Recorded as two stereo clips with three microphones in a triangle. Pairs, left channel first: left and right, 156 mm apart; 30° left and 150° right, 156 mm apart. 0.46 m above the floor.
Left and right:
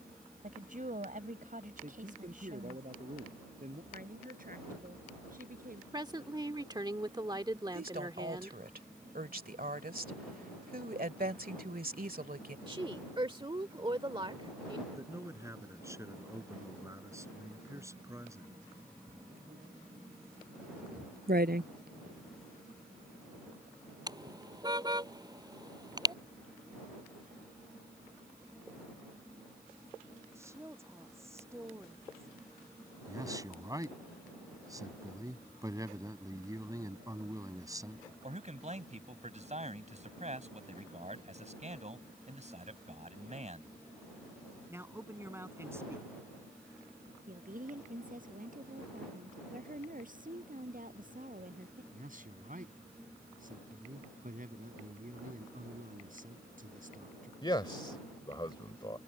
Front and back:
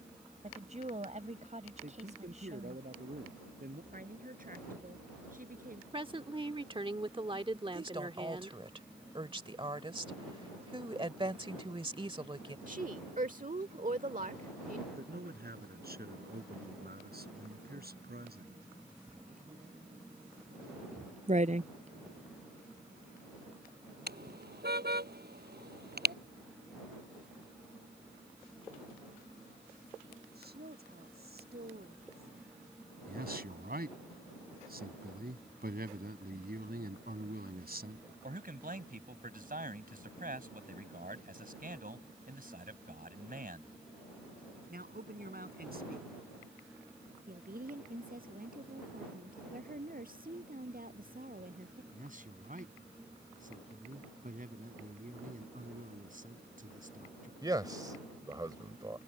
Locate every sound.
0.4 s a woman speaking: 110° right
1.8 s a man speaking: 130° right
3.9 s a woman speaking: 120° right
5.9 s a woman speaking: 130° right
7.7 s a woman speaking: 95° right
12.7 s a woman speaking: 140° right
14.9 s a man speaking: 160° right
19.1 s writing: 105° right
24.1 s a car horn: 155° right
30.4 s a woman speaking: 165° right
33.1 s a man speaking: 160° right
38.2 s a man speaking: 130° right
44.7 s a man speaking: 165° right
47.3 s a woman speaking: 125° right
51.9 s a man speaking: 120° right
57.4 s a man speaking: 150° left